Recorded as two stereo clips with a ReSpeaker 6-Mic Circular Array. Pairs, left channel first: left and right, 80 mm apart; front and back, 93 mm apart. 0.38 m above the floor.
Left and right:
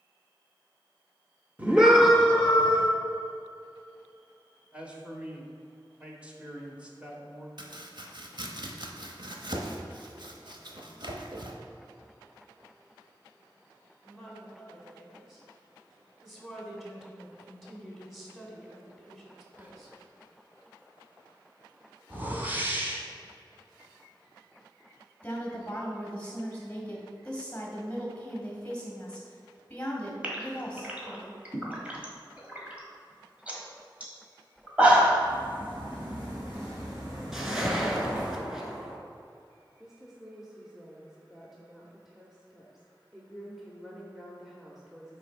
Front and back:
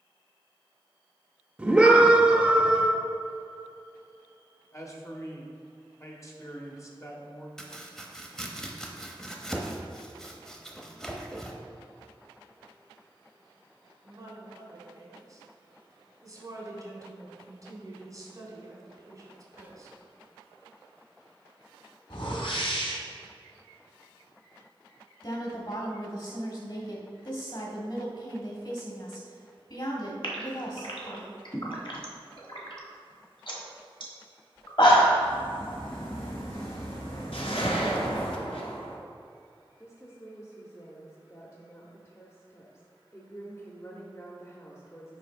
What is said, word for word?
As for me, I experienced that morning. Among other things, the swarthy gentleman continued his study of the patient's pulse. Down at the bottom were the sinners naked. This side, the middle, came they facing us. Beyond it, with us. Just as little Suzanne was about to mount her terrace steps, a groom came running round the house towards his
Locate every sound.
1.6 s a scream: 125° right, 0.8 m; by 2.9 s 100° left, 0.9 m
4.7 s a man speaking: 25° right, 1.2 m
7.6 s chopping: 85° right, 0.8 m
14.0 s a woman speaking: straight behind, 1.7 m
19.6 s whispering: 135° right, 0.9 m
22.1 s a whoosh: 20° right, 1.3 m
25.2 s a woman speaking: 15° left, 2 m
30.2 s a gasp: 20° right, 1.5 m
35.2 s footsteps: 20° right, 1.3 m; by 38.3 s 15° right, 3.5 m
37.3 s a whoosh: 5° right, 1.0 m
39.8 s a woman speaking: 10° right, 0.9 m